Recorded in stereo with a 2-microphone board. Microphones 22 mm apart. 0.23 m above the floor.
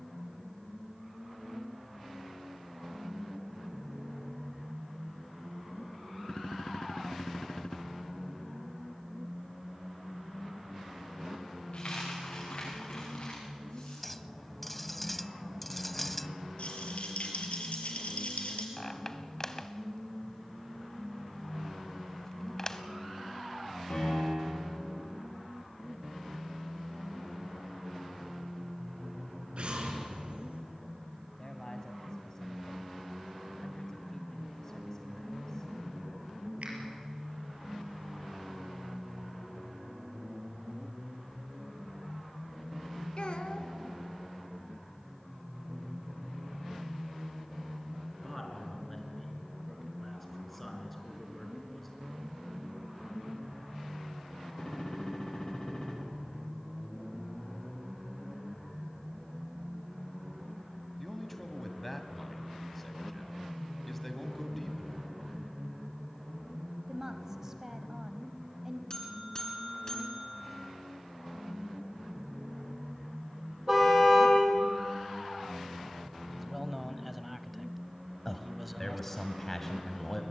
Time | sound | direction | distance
6.3 | a gunshot | 45° left (ahead or behind) | 0.7 m
11.7 | a dropped coin | 55° left (ahead or behind) | 6.5 m
14.0 | a clink | 10° left (ahead or behind) | 0.6 m
16.6 | a rattle | 60° left (ahead or behind) | 3.5 m
18.8 | a squeak | 30° left (ahead or behind) | 1.1 m
23.9 | a piano | 40° left (ahead or behind) | 7 m
29.6 | an explosion | 50° right (ahead or behind) | 3.5 m
31.4 | a man speaking | 25° left (ahead or behind) | 1.2 m
36.6 | a finger snap | 75° right (ahead or behind) | 6 m
43.2 | a child speaking | 50° left (ahead or behind) | 1.7 m
48.2 | a man speaking | 10° left (ahead or behind) | 4 m
54.6 | a gunshot | 25° left (ahead or behind) | 9 m
61.0 | a man speaking | 10° left (ahead or behind) | 1.5 m
66.9 | a woman speaking | 20° right (ahead or behind) | 1.0 m
68.9 | a buzzer | 30° left (ahead or behind) | 2.5 m
73.7 | a car horn | 15° right (ahead or behind) | 5.5 m
76.3 | a man speaking | centre (ahead or behind) | 1.0 m
78.2 | a man speaking | 15° left (ahead or behind) | 1.4 m